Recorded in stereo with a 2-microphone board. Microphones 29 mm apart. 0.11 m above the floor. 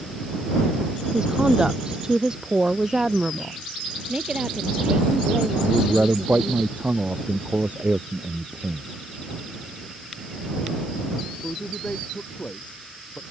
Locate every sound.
1.1 s a woman speaking: 30° right (ahead or behind)
4.1 s a woman speaking: 35° right (ahead or behind)
5.6 s a man speaking: 60° right (ahead or behind)
11.4 s a man speaking: 60° left (ahead or behind)